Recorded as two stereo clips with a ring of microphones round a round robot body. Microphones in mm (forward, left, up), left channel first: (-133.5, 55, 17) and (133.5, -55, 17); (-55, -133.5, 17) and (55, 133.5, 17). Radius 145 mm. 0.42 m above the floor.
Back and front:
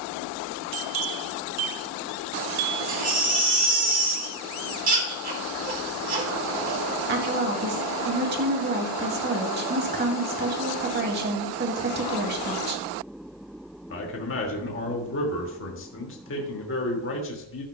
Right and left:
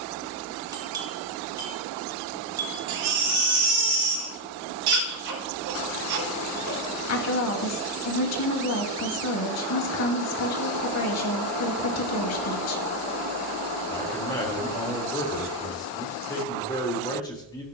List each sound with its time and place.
0.7 s a bell: 10° right, 2.0 m
2.9 s a baby crying: 40° left, 2.5 m
7.1 s a woman speaking: 80° right, 2 m
13.9 s a man speaking: 175° left, 1.5 m